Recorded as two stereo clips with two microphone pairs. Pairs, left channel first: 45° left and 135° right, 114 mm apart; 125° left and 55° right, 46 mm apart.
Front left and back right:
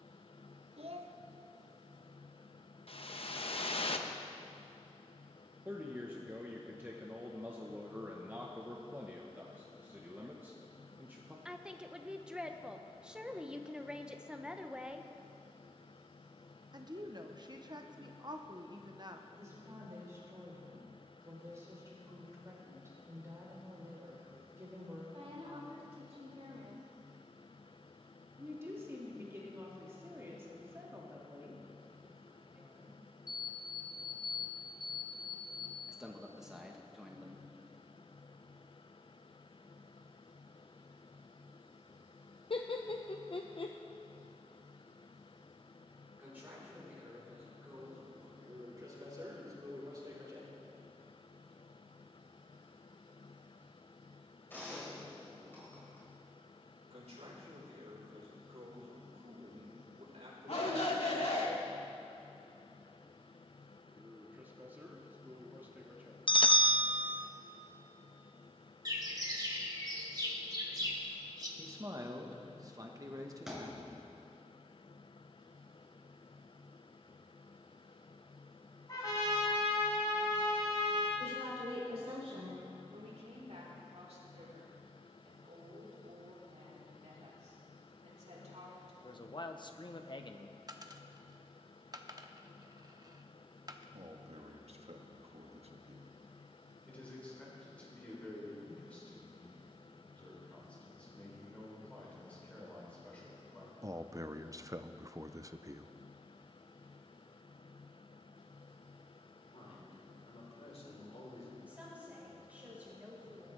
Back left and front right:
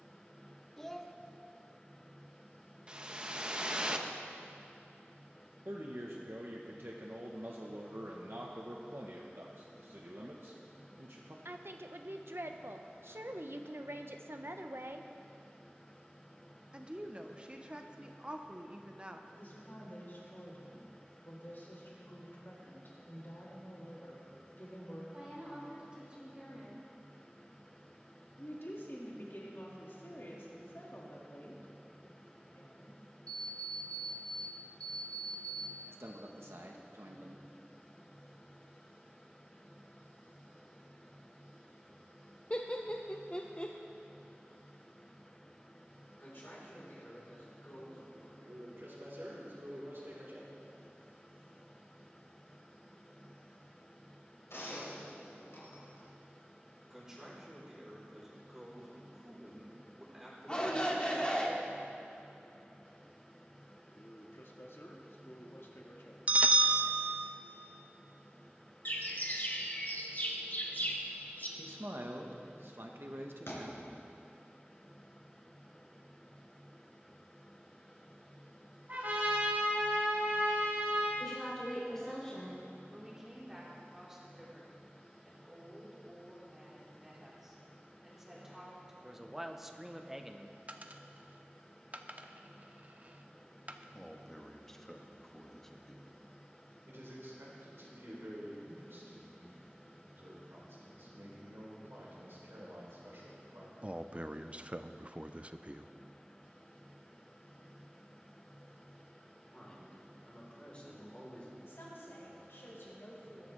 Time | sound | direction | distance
0.8 | a child speaking | 155° right | 0.9 m
2.9 | a whoosh | 15° left | 0.9 m
5.7 | a man speaking | 60° right | 1.1 m
11.4 | a woman speaking | 50° right | 0.8 m
16.7 | a woman speaking | 110° right | 0.8 m
19.3 | a woman speaking | 165° left | 4 m
25.1 | a woman speaking | 120° right | 3.5 m
28.4 | a woman speaking | 160° left | 2 m
33.3 | an alarm clock | 165° right | 1.2 m
35.9 | a man speaking | 45° right | 1.1 m
42.5 | laughter | 70° left | 0.6 m
46.2 | a man speaking | 150° left | 4 m
48.4 | a man speaking | 80° right | 3.5 m
54.5 | a gunshot | 115° left | 4 m
56.9 | a man speaking | 130° right | 4 m
60.5 | a shout | 60° left | 2.5 m
63.9 | a man speaking | 150° left | 1.7 m
66.3 | a bell | 5° left | 0.6 m
68.8 | a bird | 170° left | 1.5 m
71.6 | a man speaking | 75° right | 1.3 m
73.5 | a thud | 140° left | 3 m
78.9 | a trumpet | 5° right | 3 m
81.2 | a woman speaking | 155° right | 3.5 m
82.9 | a woman speaking | 135° right | 4 m
89.0 | a man speaking | 30° left | 0.9 m
90.7 | a dropped coin | 90° right | 0.7 m
93.9 | a man speaking | 155° right | 1.2 m
96.8 | a man speaking | 30° right | 3.5 m
103.8 | a man speaking | 95° right | 0.5 m
109.5 | a woman speaking | 65° left | 4 m
111.7 | a woman speaking | 150° left | 4.5 m